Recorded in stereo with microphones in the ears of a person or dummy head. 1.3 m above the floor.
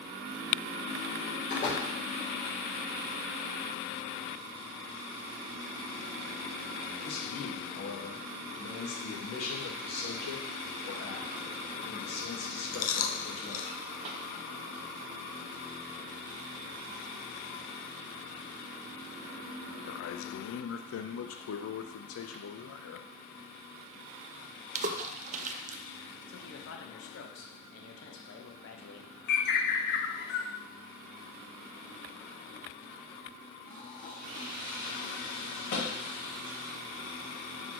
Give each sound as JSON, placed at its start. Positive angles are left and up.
{"t": 1.5, "sound": "a door slam", "side_deg": 35, "distance_m": 3.5}
{"t": 7.0, "sound": "a man speaking", "side_deg": 80, "distance_m": 1.7}
{"t": 12.7, "sound": "chewing", "side_deg": 45, "distance_m": 0.8}
{"t": 14.1, "sound": "a snare drum", "side_deg": -35, "distance_m": 0.8}
{"t": 19.9, "sound": "a man speaking", "side_deg": 75, "distance_m": 0.6}
{"t": 24.8, "sound": "a splash", "side_deg": -35, "distance_m": 0.5}
{"t": 26.3, "sound": "a man speaking", "side_deg": 70, "distance_m": 1.0}
{"t": 29.3, "sound": "a bird", "side_deg": 55, "distance_m": 0.8}
{"t": 33.6, "sound": "a toilet flushing", "side_deg": 45, "distance_m": 2.5}
{"t": 35.7, "sound": "a thud", "side_deg": 65, "distance_m": 2.5}